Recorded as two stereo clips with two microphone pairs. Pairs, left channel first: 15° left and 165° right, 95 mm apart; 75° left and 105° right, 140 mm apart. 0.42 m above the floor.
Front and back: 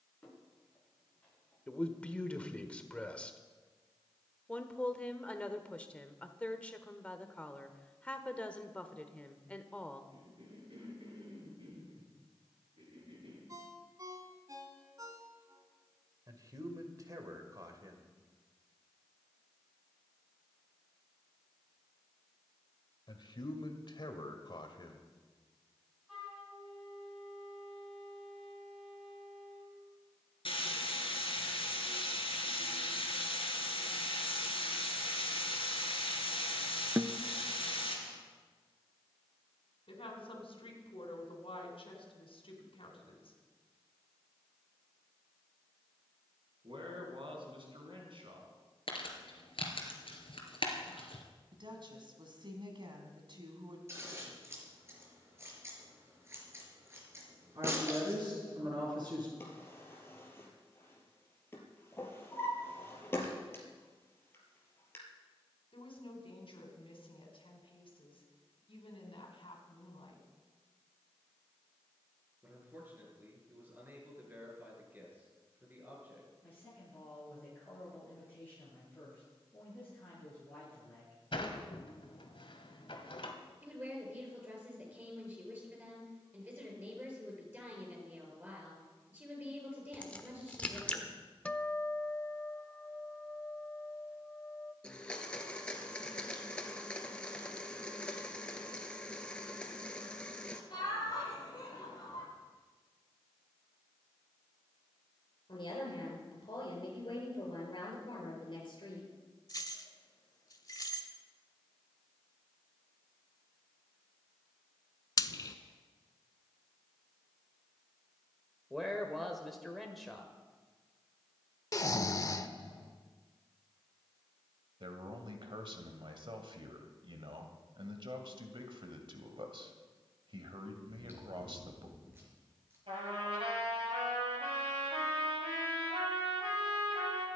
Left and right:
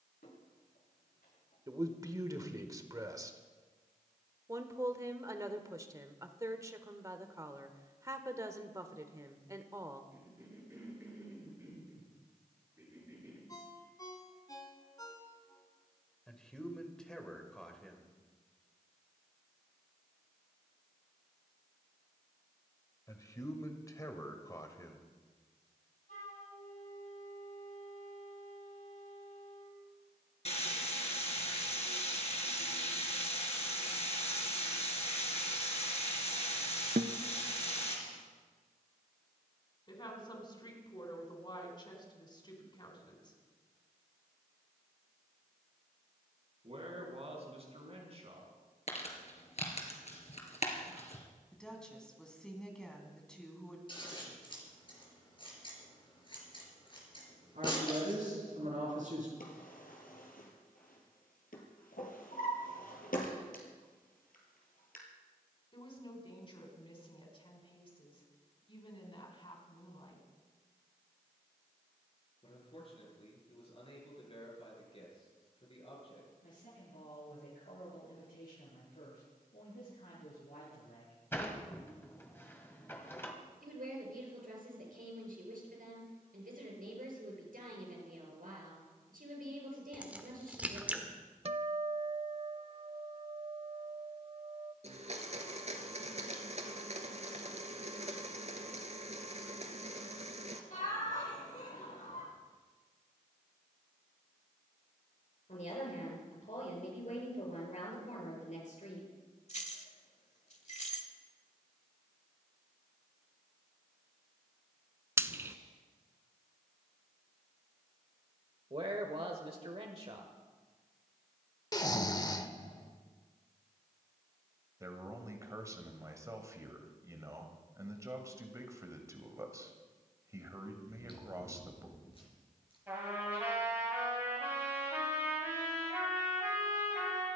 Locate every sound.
0.2 s footsteps: 85° left, 8 m; by 1.6 s 90° left, 7.5 m
1.7 s a man speaking: 55° right, 1.3 m
4.5 s a woman speaking: 55° right, 1.1 m
10.1 s a cough: 175° right, 7 m
13.5 s a ringtone: 140° left, 2.5 m
16.3 s a man speaking: 160° left, 1.9 m
23.1 s a man speaking: 15° left, 1.9 m
26.1 s a flute: 105° left, 4 m
30.4 s frying: 35° left, 3 m
37.0 s a guitar: 105° right, 1.0 m
39.9 s a woman speaking: 25° left, 4 m
46.6 s a man speaking: 145° right, 4 m
48.9 s crumpling: 40° left, 3 m
51.5 s a woman speaking: 160° left, 3 m
53.9 s scissors: 130° left, 4.5 m
57.5 s a woman speaking: 130° right, 6.5 m
59.4 s a drawer: 80° left, 3.5 m
65.7 s a woman speaking: 30° left, 4.5 m
72.4 s a man speaking: 125° left, 6.5 m
76.4 s a man speaking: 85° left, 8.5 m
81.3 s a sliding door: 5° left, 1.9 m
83.6 s a woman speaking: 100° right, 7 m
89.9 s a crack: 40° right, 1.4 m
91.5 s a guitar: 60° right, 0.7 m
94.8 s a blender: 65° right, 1.7 m
100.7 s laughter: 55° left, 6.5 m
105.5 s a woman speaking: 45° left, 7 m
109.5 s keys jangling: 55° left, 1.3 m
115.2 s frying: 30° right, 0.6 m
118.7 s a man speaking: 75° right, 1.2 m
121.7 s snoring: 35° left, 0.7 m
124.8 s a man speaking: 170° right, 1.9 m
130.9 s chewing: 125° left, 5 m
132.9 s a trumpet: straight behind, 7 m